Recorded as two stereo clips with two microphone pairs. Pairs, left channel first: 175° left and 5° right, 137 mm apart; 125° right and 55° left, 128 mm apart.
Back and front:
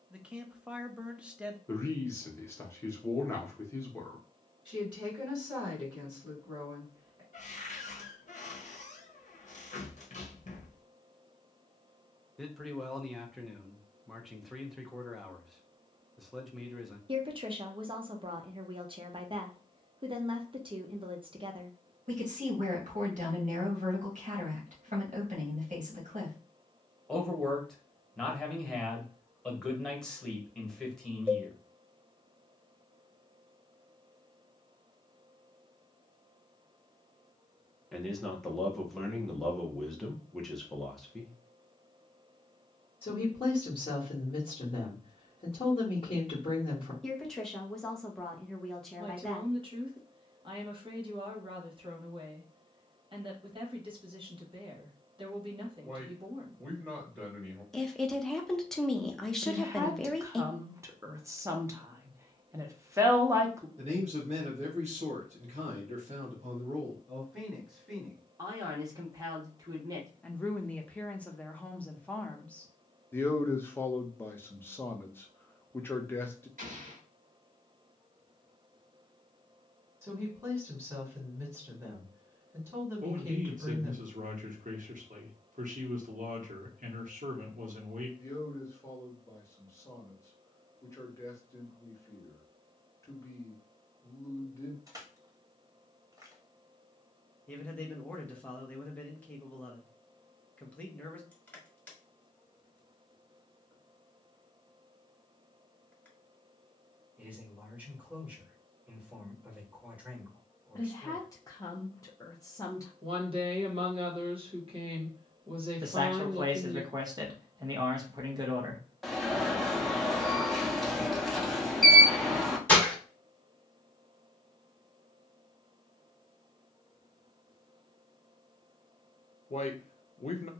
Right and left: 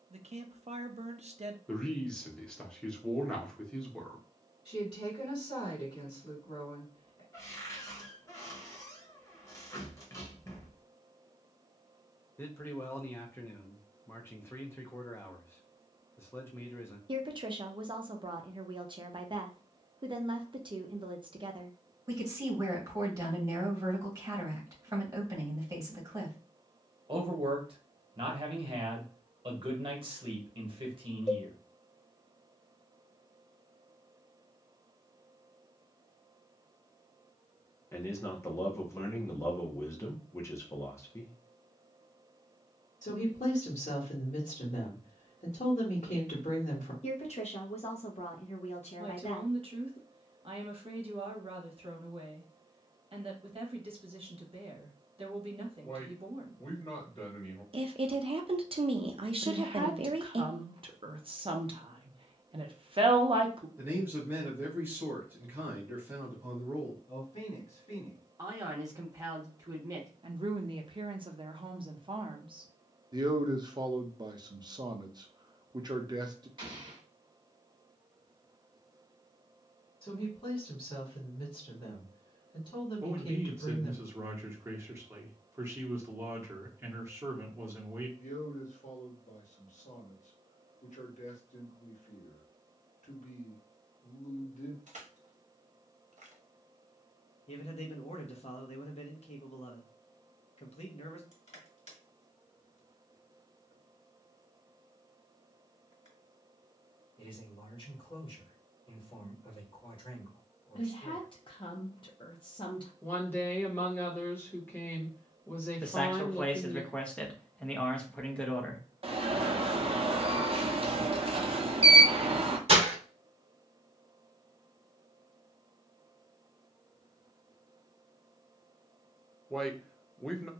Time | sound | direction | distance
0.1 | a man speaking | 75° left | 0.5 m
1.7 | a man speaking | 170° left | 0.8 m
4.7 | a woman speaking | 90° right | 1.7 m
7.3 | a cupboard door | 175° left | 0.8 m
12.4 | a man speaking | 95° right | 0.6 m
17.1 | a woman speaking | 25° left | 0.6 m
22.1 | a woman speaking | 5° right | 1.4 m
27.1 | a man speaking | 90° left | 1.0 m
31.3 | a cowbell | 75° right | 0.9 m
37.9 | a man speaking | 100° right | 0.8 m
43.0 | a woman speaking | 140° right | 1.1 m
47.0 | a woman speaking | 100° right | 0.8 m
49.0 | a woman speaking | 30° left | 1.0 m
55.8 | a man speaking | 85° right | 1.6 m
57.7 | a woman speaking | 90° left | 0.5 m
59.4 | a woman speaking | 50° left | 0.6 m
63.8 | a man speaking | 15° right | 1.5 m
67.1 | a man speaking | 95° right | 1.6 m
68.4 | a man speaking | 25° left | 1.0 m
70.2 | a woman speaking | 100° left | 0.6 m
73.1 | a man speaking | 105° left | 0.6 m
76.6 | an explosion | 5° left | 1.0 m
80.0 | a woman speaking | 75° right | 1.6 m
83.0 | a man speaking | 15° right | 1.0 m
88.2 | a man speaking | 115° right | 1.2 m
94.9 | crushing | 55° left | 0.8 m
97.5 | a man speaking | 110° right | 0.9 m
101.3 | crushing | 110° right | 1.3 m
107.2 | a man speaking | 85° right | 1.6 m
110.8 | a woman speaking | 130° right | 0.6 m
113.0 | a woman speaking | 55° right | 1.2 m
115.8 | a man speaking | 50° right | 0.8 m
119.0 | an alarm | 85° left | 0.5 m
122.7 | breaking glass | 95° left | 0.8 m
129.5 | a man speaking | 155° left | 0.6 m